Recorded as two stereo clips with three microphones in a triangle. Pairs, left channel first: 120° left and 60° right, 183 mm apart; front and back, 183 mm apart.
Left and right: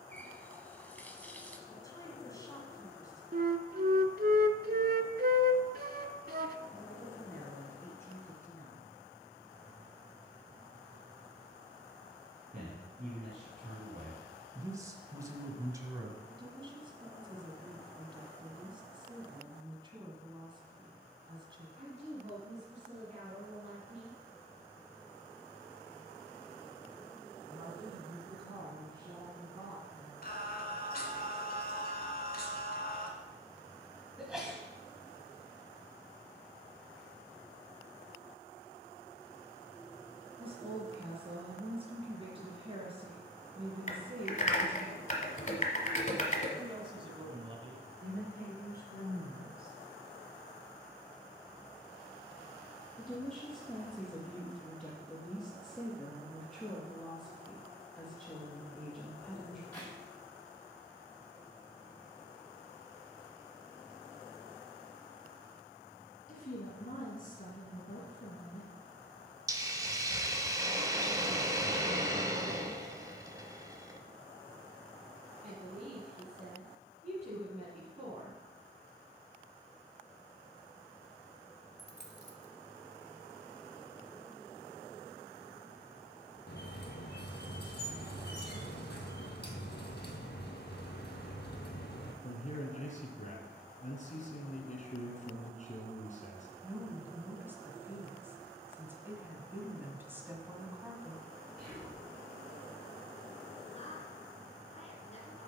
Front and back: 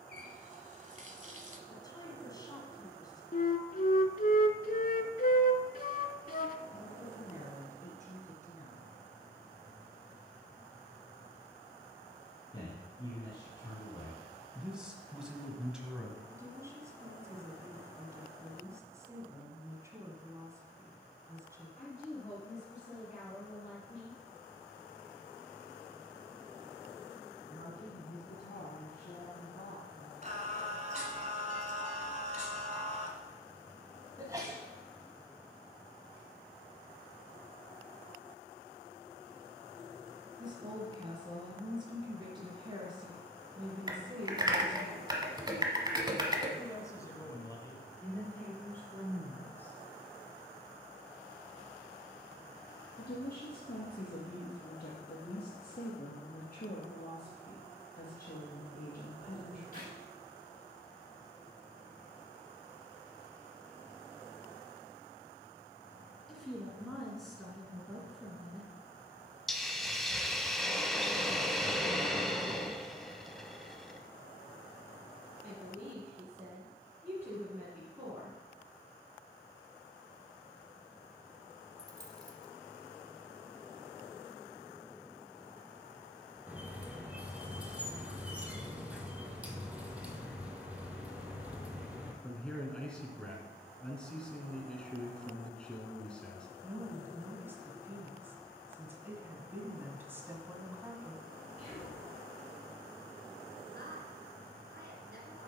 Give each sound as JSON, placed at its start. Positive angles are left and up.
{"t": 0.1, "sound": "a running tap", "azimuth_deg": -160, "distance_m": 1.0}
{"t": 1.7, "sound": "a woman speaking", "azimuth_deg": 60, "distance_m": 2.0}
{"t": 3.3, "sound": "a flute", "azimuth_deg": -35, "distance_m": 0.6}
{"t": 6.7, "sound": "a woman speaking", "azimuth_deg": 45, "distance_m": 3.0}
{"t": 12.5, "sound": "a man speaking", "azimuth_deg": -55, "distance_m": 1.8}
{"t": 14.6, "sound": "a man speaking", "azimuth_deg": -100, "distance_m": 1.3}
{"t": 16.3, "sound": "a woman speaking", "azimuth_deg": -110, "distance_m": 1.6}
{"t": 21.8, "sound": "a woman speaking", "azimuth_deg": -30, "distance_m": 2.0}
{"t": 27.5, "sound": "a woman speaking", "azimuth_deg": -5, "distance_m": 2.0}
{"t": 30.2, "sound": "singing", "azimuth_deg": 135, "distance_m": 1.6}
{"t": 34.2, "sound": "a sneeze", "azimuth_deg": -145, "distance_m": 1.7}
{"t": 40.4, "sound": "a woman speaking", "azimuth_deg": -115, "distance_m": 4.0}
{"t": 43.9, "sound": "typing on a keyboard", "azimuth_deg": 125, "distance_m": 1.2}
{"t": 46.6, "sound": "a man speaking", "azimuth_deg": -50, "distance_m": 1.5}
{"t": 48.0, "sound": "a woman speaking", "azimuth_deg": -80, "distance_m": 3.0}
{"t": 53.0, "sound": "a woman speaking", "azimuth_deg": 35, "distance_m": 4.5}
{"t": 59.7, "sound": "a clap", "azimuth_deg": 40, "distance_m": 5.0}
{"t": 66.3, "sound": "a woman speaking", "azimuth_deg": 90, "distance_m": 2.5}
{"t": 69.5, "sound": "a hiss", "azimuth_deg": -85, "distance_m": 0.9}
{"t": 75.4, "sound": "a woman speaking", "azimuth_deg": -100, "distance_m": 2.5}
{"t": 81.8, "sound": "a dropped coin", "azimuth_deg": 115, "distance_m": 1.1}
{"t": 86.5, "sound": "a squeak", "azimuth_deg": 95, "distance_m": 1.6}
{"t": 92.2, "sound": "a man speaking", "azimuth_deg": 85, "distance_m": 2.0}
{"t": 96.6, "sound": "a woman speaking", "azimuth_deg": -120, "distance_m": 1.5}
{"t": 101.6, "sound": "whispering", "azimuth_deg": -50, "distance_m": 2.0}
{"t": 103.7, "sound": "a woman speaking", "azimuth_deg": 170, "distance_m": 2.5}